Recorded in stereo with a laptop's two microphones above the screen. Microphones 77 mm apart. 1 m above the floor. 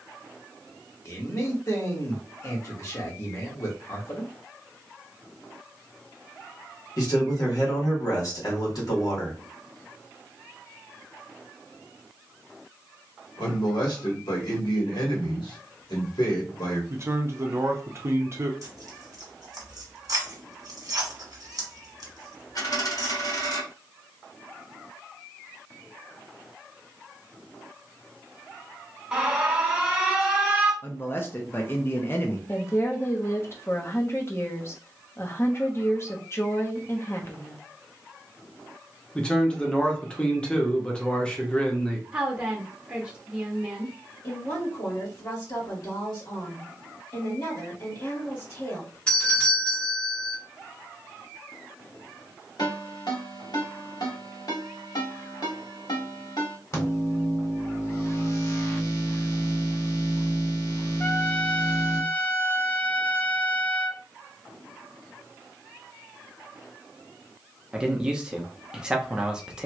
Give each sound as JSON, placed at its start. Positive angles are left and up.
{"t": 1.1, "sound": "a man speaking", "side_deg": 45, "distance_m": 1.5}
{"t": 7.0, "sound": "a man speaking", "side_deg": 55, "distance_m": 1.8}
{"t": 13.4, "sound": "a man speaking", "side_deg": 80, "distance_m": 1.7}
{"t": 16.9, "sound": "a man speaking", "side_deg": -40, "distance_m": 0.6}
{"t": 18.6, "sound": "tearing paper", "side_deg": -55, "distance_m": 1.1}
{"t": 22.6, "sound": "a dropped coin", "side_deg": 55, "distance_m": 1.1}
{"t": 29.1, "sound": "an alarm", "side_deg": -10, "distance_m": 0.7}
{"t": 30.8, "sound": "a man speaking", "side_deg": 30, "distance_m": 0.7}
{"t": 32.5, "sound": "a woman speaking", "side_deg": 35, "distance_m": 0.9}
{"t": 39.1, "sound": "a man speaking", "side_deg": 15, "distance_m": 0.8}
{"t": 42.1, "sound": "a woman speaking", "side_deg": -15, "distance_m": 1.0}
{"t": 44.2, "sound": "a woman speaking", "side_deg": 55, "distance_m": 1.9}
{"t": 49.1, "sound": "a doorbell", "side_deg": 15, "distance_m": 1.6}
{"t": 52.6, "sound": "a ringtone", "side_deg": 75, "distance_m": 1.8}
{"t": 56.7, "sound": "a microwave", "side_deg": 45, "distance_m": 1.9}
{"t": 61.0, "sound": "a trumpet", "side_deg": 25, "distance_m": 0.5}
{"t": 67.7, "sound": "a man speaking", "side_deg": -10, "distance_m": 0.9}